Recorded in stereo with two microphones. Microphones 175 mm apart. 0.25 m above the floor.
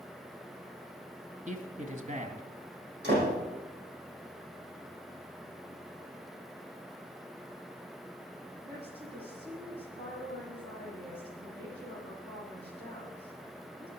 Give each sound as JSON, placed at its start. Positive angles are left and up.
{"t": 1.5, "sound": "a man speaking", "side_deg": -45, "distance_m": 1.9}
{"t": 3.0, "sound": "a door slam", "side_deg": -85, "distance_m": 8.5}
{"t": 8.6, "sound": "a woman speaking", "side_deg": -65, "distance_m": 9.0}